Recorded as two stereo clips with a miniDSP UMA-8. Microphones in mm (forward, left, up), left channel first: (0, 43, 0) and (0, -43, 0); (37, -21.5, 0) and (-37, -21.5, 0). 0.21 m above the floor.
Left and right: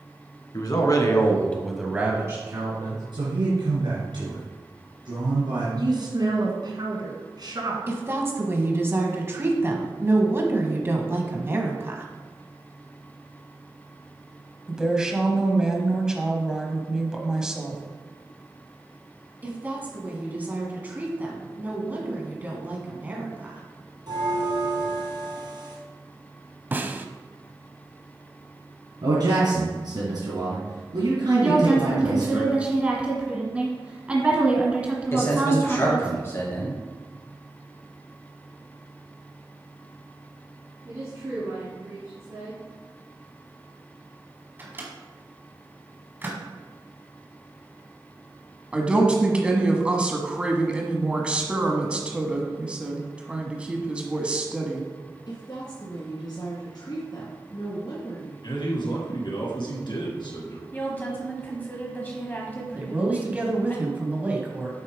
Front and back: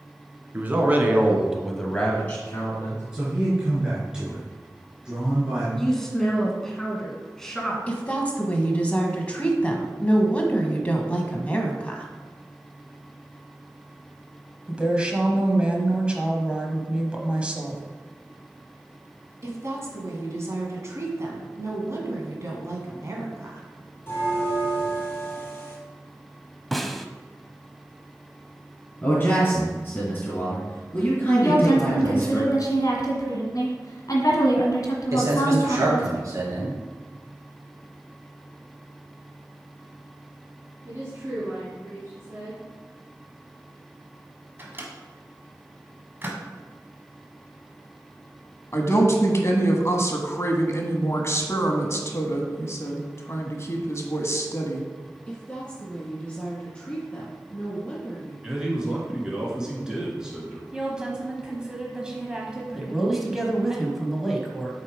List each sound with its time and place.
0.5 s a man speaking: 120° left, 2 m; by 3.0 s 55° right, 2.5 m
3.1 s a man speaking: 105° right, 3 m
5.8 s a woman speaking: 85° right, 1.9 m
7.9 s a woman speaking: 55° right, 1.2 m
14.7 s a woman speaking: 150° right, 1.2 m
19.4 s a woman speaking: 150° right, 2 m
24.1 s a bell: 60° right, 2.5 m
26.7 s a snare drum: 85° right, 0.6 m
29.0 s a man speaking: 65° right, 3 m
31.4 s a woman speaking: 20° right, 1.7 m
35.1 s a man speaking: 150° left, 3 m
40.9 s a woman speaking: 135° right, 2.5 m
44.6 s a microwave: 140° right, 1.4 m
48.7 s a woman speaking: 20° right, 1.3 m
55.3 s a woman speaking: 70° left, 1.8 m
58.4 s a man speaking: 100° left, 3 m
60.7 s a woman speaking: 120° left, 1.2 m
62.8 s a man speaking: 100° right, 1.3 m